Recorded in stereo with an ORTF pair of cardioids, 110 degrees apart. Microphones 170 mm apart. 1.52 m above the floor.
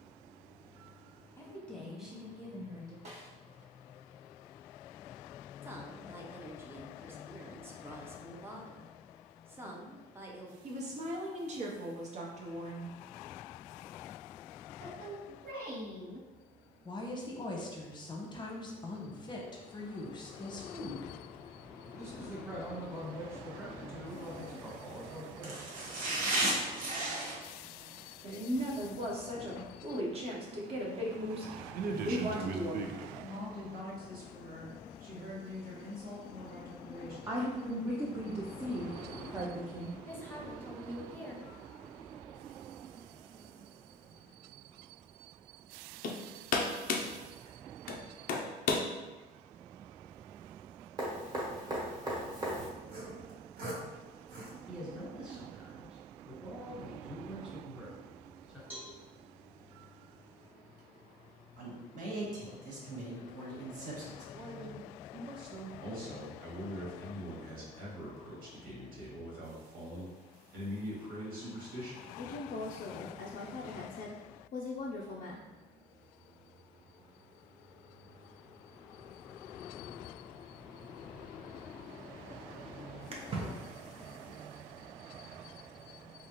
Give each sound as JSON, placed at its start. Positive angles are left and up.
{"t": 1.4, "sound": "a woman speaking", "azimuth_deg": 15, "distance_m": 0.9}
{"t": 3.0, "sound": "a snare drum", "azimuth_deg": -40, "distance_m": 1.1}
{"t": 5.6, "sound": "a woman speaking", "azimuth_deg": -15, "distance_m": 0.7}
{"t": 10.6, "sound": "a woman speaking", "azimuth_deg": -45, "distance_m": 0.7}
{"t": 14.8, "sound": "a woman speaking", "azimuth_deg": -65, "distance_m": 1.4}
{"t": 16.9, "sound": "a woman speaking", "azimuth_deg": 25, "distance_m": 0.8}
{"t": 21.9, "sound": "a man speaking", "azimuth_deg": -15, "distance_m": 1.5}
{"t": 25.4, "sound": "chopping", "azimuth_deg": -55, "distance_m": 1.1}
{"t": 28.2, "sound": "a woman speaking", "azimuth_deg": -35, "distance_m": 1.0}
{"t": 31.7, "sound": "a man speaking", "azimuth_deg": -65, "distance_m": 0.5}
{"t": 33.2, "sound": "a woman speaking", "azimuth_deg": -65, "distance_m": 1.4}
{"t": 37.3, "sound": "a woman speaking", "azimuth_deg": -15, "distance_m": 0.5}
{"t": 40.0, "sound": "a woman speaking", "azimuth_deg": 10, "distance_m": 0.9}
{"t": 46.0, "sound": "hammering", "azimuth_deg": 60, "distance_m": 0.5}
{"t": 51.0, "sound": "dripping", "azimuth_deg": -25, "distance_m": 1.2}
{"t": 52.9, "sound": "sawing", "azimuth_deg": -70, "distance_m": 1.2}
{"t": 54.7, "sound": "a man speaking", "azimuth_deg": -5, "distance_m": 1.3}
{"t": 58.7, "sound": "a cowbell", "azimuth_deg": -10, "distance_m": 1.3}
{"t": 61.6, "sound": "a man speaking", "azimuth_deg": -55, "distance_m": 1.3}
{"t": 64.3, "sound": "a man speaking", "azimuth_deg": -30, "distance_m": 0.5}
{"t": 65.8, "sound": "a man speaking", "azimuth_deg": -65, "distance_m": 1.4}
{"t": 72.2, "sound": "a woman speaking", "azimuth_deg": 55, "distance_m": 0.5}
{"t": 83.1, "sound": "a splash", "azimuth_deg": -35, "distance_m": 0.7}